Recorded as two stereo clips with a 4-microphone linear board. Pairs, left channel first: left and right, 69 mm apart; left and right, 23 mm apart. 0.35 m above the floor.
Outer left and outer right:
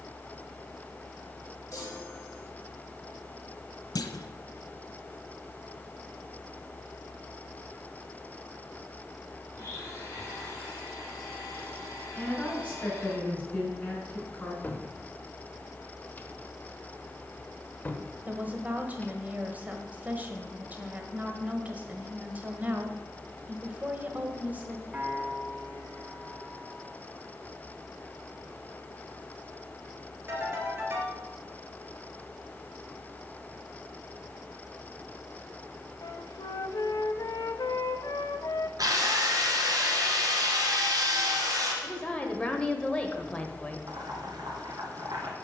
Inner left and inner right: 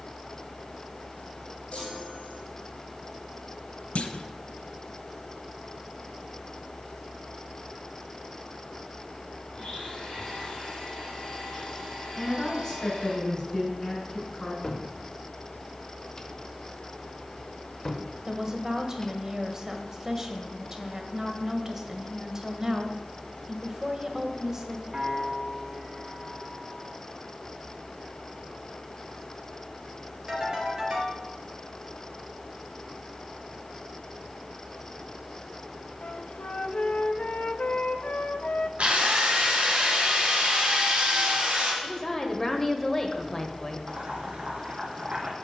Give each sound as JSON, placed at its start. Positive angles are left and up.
{"t": 1.7, "sound": "a chime", "side_deg": 50, "distance_m": 3.5}
{"t": 4.0, "sound": "a clunk", "side_deg": 65, "distance_m": 0.7}
{"t": 9.5, "sound": "a blender", "side_deg": 40, "distance_m": 4.5}
{"t": 12.2, "sound": "a woman speaking", "side_deg": 20, "distance_m": 4.0}
{"t": 14.6, "sound": "a cupboard door", "side_deg": 25, "distance_m": 0.9}
{"t": 18.3, "sound": "a woman speaking", "side_deg": -25, "distance_m": 1.3}
{"t": 24.9, "sound": "a piano", "side_deg": -20, "distance_m": 2.0}
{"t": 30.3, "sound": "a ringtone", "side_deg": -35, "distance_m": 3.0}
{"t": 36.0, "sound": "a flute", "side_deg": 70, "distance_m": 0.5}
{"t": 38.8, "sound": "a drill", "side_deg": -65, "distance_m": 3.0}
{"t": 41.8, "sound": "a woman speaking", "side_deg": 15, "distance_m": 1.3}
{"t": 43.9, "sound": "boiling", "side_deg": -80, "distance_m": 2.5}